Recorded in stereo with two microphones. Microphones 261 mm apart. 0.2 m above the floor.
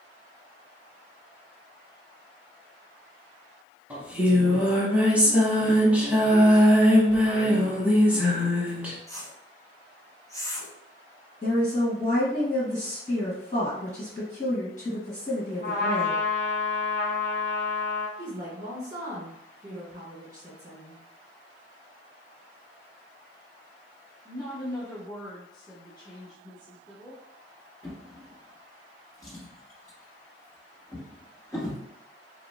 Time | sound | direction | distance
3.9 | singing | 5° right (ahead or behind) | 0.9 m
9.1 | a whoosh | 15° left (ahead or behind) | 0.7 m
11.4 | a woman speaking | 30° left (ahead or behind) | 1.8 m
15.6 | a trumpet | 45° left (ahead or behind) | 0.7 m
18.2 | a woman speaking | 15° right (ahead or behind) | 2.0 m
24.2 | a woman speaking | 20° left (ahead or behind) | 1.1 m
27.8 | a drawer | 15° left (ahead or behind) | 1.5 m